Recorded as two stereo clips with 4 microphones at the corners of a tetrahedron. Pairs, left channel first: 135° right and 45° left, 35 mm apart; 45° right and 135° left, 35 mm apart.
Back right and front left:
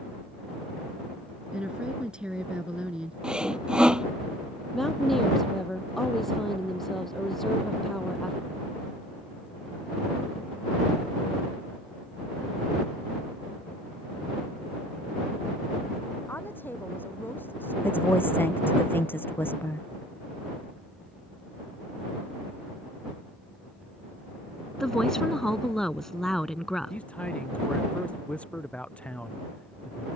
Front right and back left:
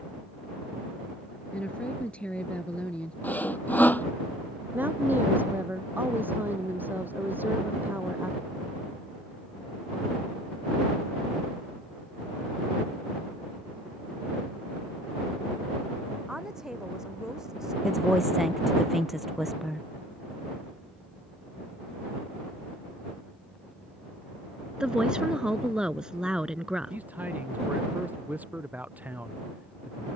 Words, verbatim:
and a fragmentary Babylonian. Mountaineers, however, always find in themselves a reserve of power after On the table was a roasted... His voice sank to the faintest whisper. The voice from the hall below was loud and gruff. These tidings were at first whispered about town, but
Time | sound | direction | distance
1.5 | a woman speaking | 5° right | ?
3.2 | sawing | 20° right | ?
4.7 | a woman speaking | 140° left | ?
16.3 | a woman speaking | 150° right | ?
17.8 | a woman speaking | 140° right | ?
24.8 | a woman speaking | 160° left | ?
26.9 | a man speaking | 170° left | ?